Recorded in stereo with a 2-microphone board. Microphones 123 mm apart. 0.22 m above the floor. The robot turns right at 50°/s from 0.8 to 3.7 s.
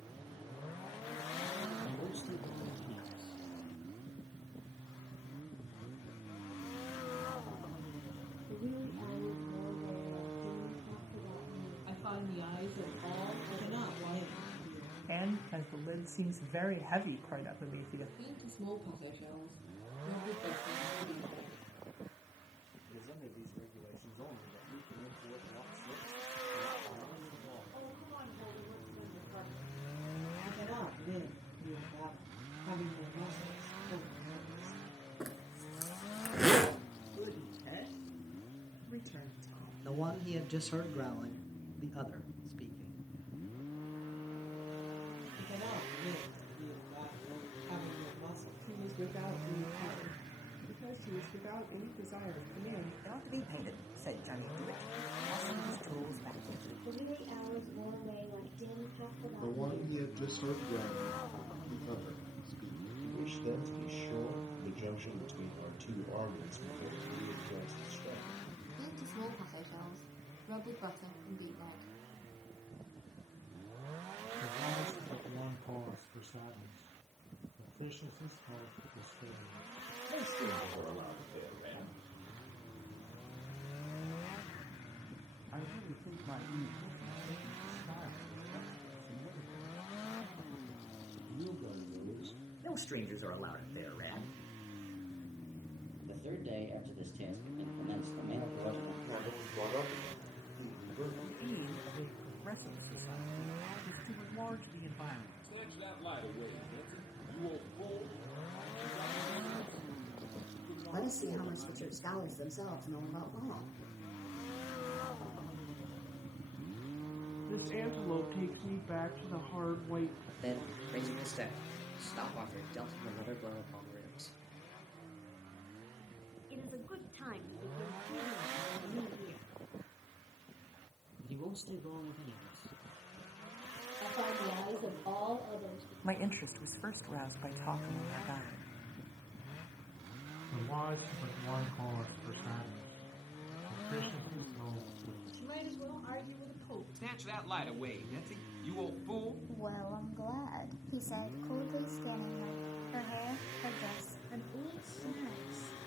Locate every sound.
1.8 s a man speaking: 55° left, 3 m; by 3.4 s 135° left, 3 m
8.5 s a woman speaking: 70° right (ahead or behind), 7.5 m
11.9 s a woman speaking: 50° right (ahead or behind), 3 m
13.5 s a woman speaking: 55° right (ahead or behind), 2.5 m
15.1 s a woman speaking: 25° right (ahead or behind), 1.1 m
18.2 s a woman speaking: 50° right (ahead or behind), 4 m
22.9 s a man speaking: 25° left (ahead or behind), 1.7 m
27.7 s a woman speaking: 80° right, 7.5 m
30.5 s a woman speaking: 65° right (ahead or behind), 5.5 m
35.2 s a zipper: centre (ahead or behind), 3 m
37.2 s a woman speaking: 25° left (ahead or behind), 3 m
39.8 s a man speaking: 5° left (ahead or behind), 2.0 m
45.4 s a woman speaking: 65° right (ahead or behind), 5 m
48.6 s a woman speaking: 25° right (ahead or behind), 4 m
53.0 s a man speaking: 20° right (ahead or behind), 1.3 m
56.9 s a woman speaking: 80° right, 7 m
59.4 s a man speaking: 35° left (ahead or behind), 2.5 m
63.0 s a man speaking: 75° right (ahead or behind), 5 m
68.8 s a woman speaking: 35° right (ahead or behind), 2.5 m
74.4 s a man speaking: 60° right (ahead or behind), 1.9 m
80.1 s a man speaking: 75° right (ahead or behind), 7.5 m
85.5 s a man speaking: 25° right (ahead or behind), 1.7 m
91.3 s a man speaking: 55° right (ahead or behind), 2.5 m
92.6 s a man speaking: 25° left (ahead or behind), 2.5 m
96.1 s a man speaking: 80° right, 5.5 m
99.0 s a man speaking: 30° right (ahead or behind), 5 m
101.2 s a man speaking: 15° left (ahead or behind), 1.2 m
105.4 s a man speaking: 40° left (ahead or behind), 4 m
110.9 s a woman speaking: 25° left (ahead or behind), 3.5 m
117.5 s a woman speaking: 15° left (ahead or behind), 1.9 m
120.4 s a man speaking: 5° right (ahead or behind), 3.5 m
126.5 s a woman speaking: 10° right (ahead or behind), 2.5 m
131.2 s a man speaking: 55° right (ahead or behind), 2.5 m
134.0 s a woman speaking: 45° right (ahead or behind), 6.5 m
136.0 s a woman speaking: 20° left (ahead or behind), 0.9 m
140.5 s a man speaking: 10° left (ahead or behind), 2.5 m
145.2 s a woman speaking: 30° left (ahead or behind), 2.5 m
146.9 s a man speaking: 5° right (ahead or behind), 2.5 m
149.5 s a woman speaking: 30° left (ahead or behind), 1.4 m
154.3 s a woman speaking: centre (ahead or behind), 3.5 m